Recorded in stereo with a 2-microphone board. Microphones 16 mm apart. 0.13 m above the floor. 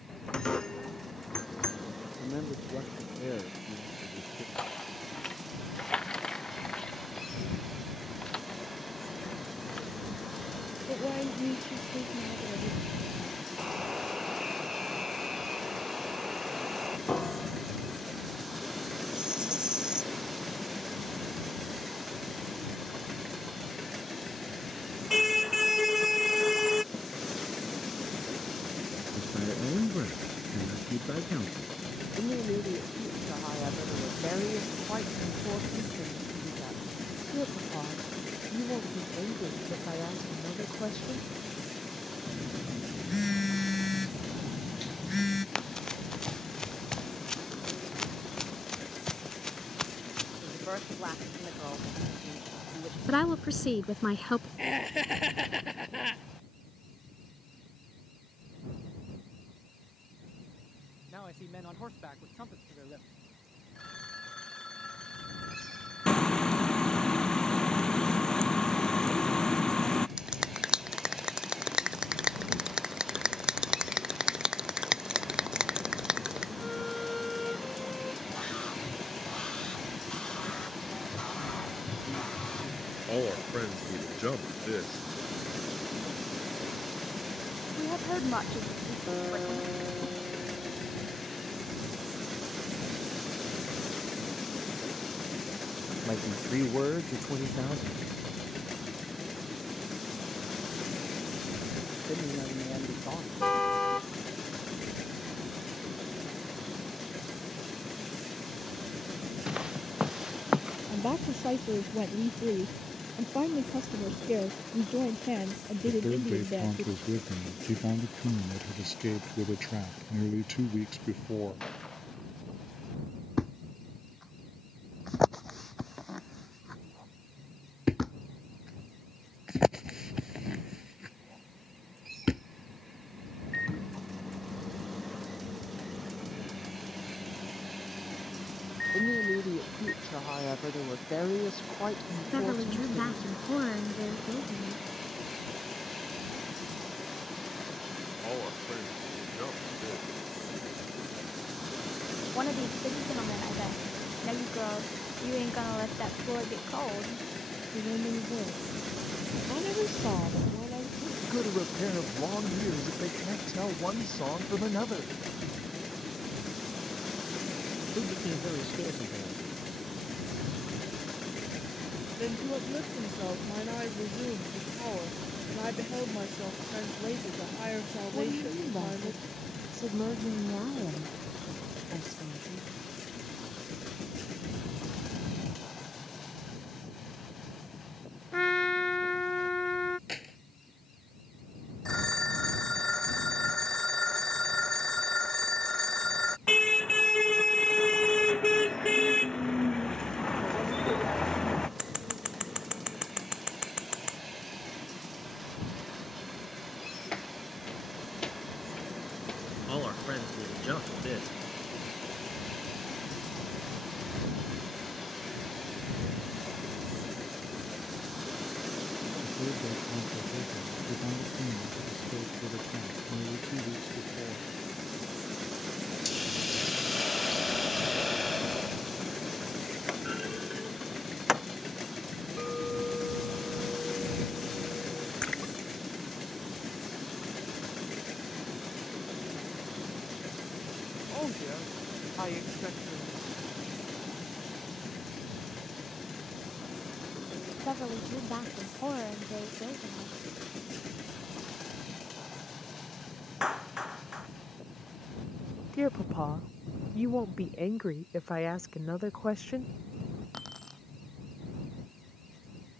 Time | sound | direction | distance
0.1 | a bell | 55° left (ahead or behind) | ?
2.0 | a man speaking | 80° left | ?
4.5 | knocking | 65° left (ahead or behind) | ?
10.9 | a woman speaking | 50° left (ahead or behind) | ?
13.6 | a buzzer | 40° right (ahead or behind) | ?
17.1 | a piano | 80° left | ?
19.1 | a rattle | 70° right (ahead or behind) | ?
25.1 | a car horn | 15° right (ahead or behind) | ?
26.9 | a snare drum | 65° left (ahead or behind) | ?
29.1 | a man speaking | 5° right (ahead or behind) | ?
32.2 | a woman speaking | 25° right (ahead or behind) | ?
37.3 | a woman speaking | 75° left (ahead or behind) | ?
42.3 | a phone buzzing | centre (ahead or behind) | ?
45.5 | running footsteps | 45° left (ahead or behind) | ?
50.4 | a woman speaking | 45° right (ahead or behind) | ?
53.1 | a woman speaking | 10° left (ahead or behind) | ?
54.6 | laughter | 15° right (ahead or behind) | ?
61.1 | a man speaking | 40° left (ahead or behind) | ?
63.8 | a phone ringing | 60° left (ahead or behind) | ?
66.1 | frying | 55° left (ahead or behind) | ?
70.2 | a finger snap | 65° right (ahead or behind) | ?
76.6 | a violin | centre (ahead or behind) | ?
78.2 | a scream | 85° left | ?
83.1 | a man speaking | 10° left (ahead or behind) | ?
87.8 | a woman speaking | 80° left | ?
89.1 | a guitar | 30° right (ahead or behind) | ?
96.0 | a man speaking | 10° right (ahead or behind) | ?
102.1 | a man speaking | 60° left (ahead or behind) | ?
103.4 | a car horn | 50° left (ahead or behind) | ?
109.5 | footsteps | 85° right | ?
110.9 | a woman speaking | 45° right (ahead or behind) | ?
115.9 | a man speaking | 25° right (ahead or behind) | ?
121.6 | a gunshot | 45° left (ahead or behind) | ?
123.4 | a thud | 15° left (ahead or behind) | ?
127.9 | a thud | 40° right (ahead or behind) | ?
133.5 | a microwave | 45° left (ahead or behind) | ?
138.9 | a woman speaking | 70° left (ahead or behind) | ?
142.2 | a woman speaking | 30° left (ahead or behind) | ?
148.2 | a man speaking | 35° left (ahead or behind) | ?
152.3 | a woman speaking | 65° left (ahead or behind) | ?
157.7 | a woman speaking | 55° left (ahead or behind) | ?
159.5 | a woman speaking | 45° right (ahead or behind) | ?
161.0 | a man speaking | 65° left (ahead or behind) | ?
167.9 | a man speaking | 65° left (ahead or behind) | ?
172.2 | a woman speaking | 60° right (ahead or behind) | ?
178.1 | a woman speaking | 15° right (ahead or behind) | ?
188.3 | a trumpet | 45° left (ahead or behind) | ?
190.1 | keys jangling | centre (ahead or behind) | ?
191.8 | a phone ringing | 40° left (ahead or behind) | ?
196.5 | a car horn | 50° left (ahead or behind) | ?
201.8 | scissors | 55° right (ahead or behind) | ?
207.1 | footsteps | 55° left (ahead or behind) | ?
209.7 | a man speaking | 30° left (ahead or behind) | ?
219.2 | a man speaking | 20° left (ahead or behind) | ?
226.1 | a hiss | 5° right (ahead or behind) | ?
229.9 | a clunk | 20° right (ahead or behind) | ?
232.4 | a clink | centre (ahead or behind) | ?
235.2 | a splash | 80° left | ?
241.1 | a woman speaking | 80° left | ?
247.6 | a woman speaking | 30° left (ahead or behind) | ?
253.4 | a clap | 45° right (ahead or behind) | ?
255.7 | a woman speaking | 20° left (ahead or behind) | ?
260.3 | keys jangling | 30° left (ahead or behind) | ?